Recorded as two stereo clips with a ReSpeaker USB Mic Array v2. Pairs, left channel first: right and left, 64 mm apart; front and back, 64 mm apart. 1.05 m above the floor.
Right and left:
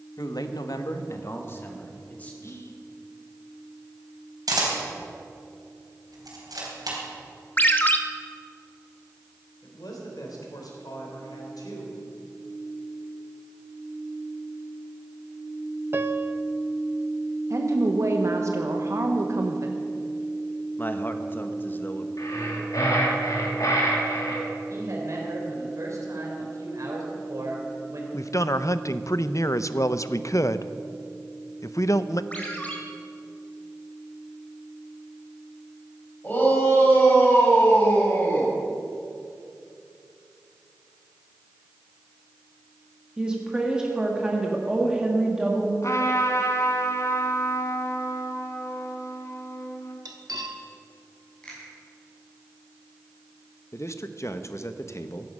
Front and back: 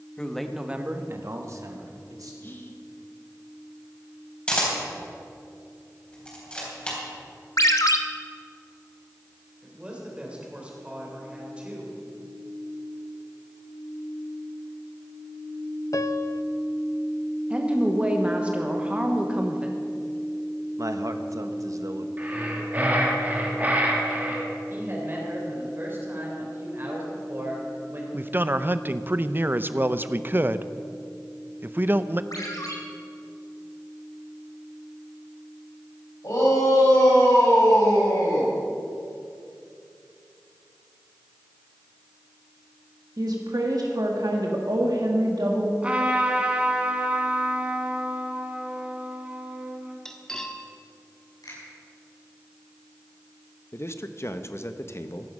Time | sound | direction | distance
0.2 | a man speaking | 70° right | 1.1 m
2.4 | whispering | 50° right | 1.6 m
4.5 | a camera shutter | 75° left | 4 m
7.6 | a ringtone | 30° right | 0.9 m
9.6 | a man speaking | 105° right | 3.5 m
15.9 | a piano | 35° left | 0.6 m
17.5 | a woman speaking | 115° left | 1.1 m
20.8 | a man speaking | 145° right | 1.0 m
22.2 | breathing | 115° right | 2.5 m
24.7 | a man speaking | 130° left | 3.5 m
28.1 | a man speaking | 120° right | 0.5 m
32.3 | a ringtone | 20° right | 2 m
36.2 | a shout | 30° right | 5 m
43.2 | a woman speaking | 170° left | 1.5 m
45.8 | a trumpet | 110° right | 1.5 m
50.0 | cutlery clinking | 80° left | 1.2 m
51.4 | a finger snap | 15° right | 6 m
53.7 | a man speaking | 45° right | 0.7 m